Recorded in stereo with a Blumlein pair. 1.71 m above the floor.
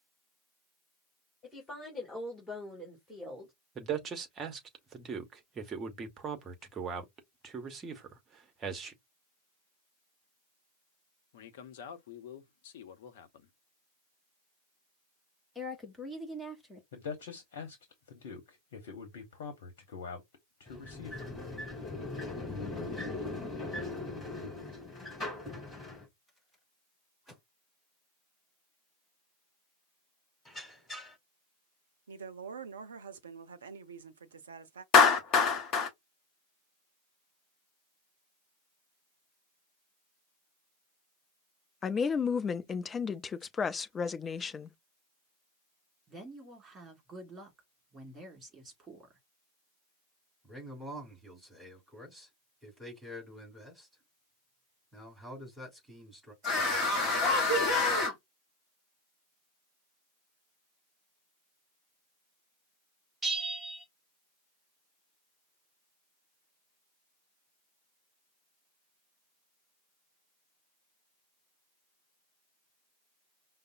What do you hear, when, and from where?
1.4 s a woman speaking: 15° left, 2.5 m; by 3.5 s 10° right, 1.7 m
3.8 s a man speaking: 25° right, 0.9 m
11.3 s a man speaking: 55° left, 0.8 m
15.6 s a woman speaking: straight ahead, 1.1 m
16.9 s a man speaking: 60° left, 1.0 m
20.7 s a sliding door: 10° left, 3 m
26.3 s a rattle: 5° right, 3 m
30.4 s a squeak: 15° left, 3 m
32.1 s a woman speaking: 65° right, 0.6 m
34.9 s a clap: 30° left, 1.0 m
41.8 s a woman speaking: 20° left, 0.5 m
46.1 s a woman speaking: 20° right, 1.8 m
50.4 s a man speaking: 5° right, 3 m
56.4 s a scream: 25° left, 1.1 m
63.2 s a bell: 15° right, 1.2 m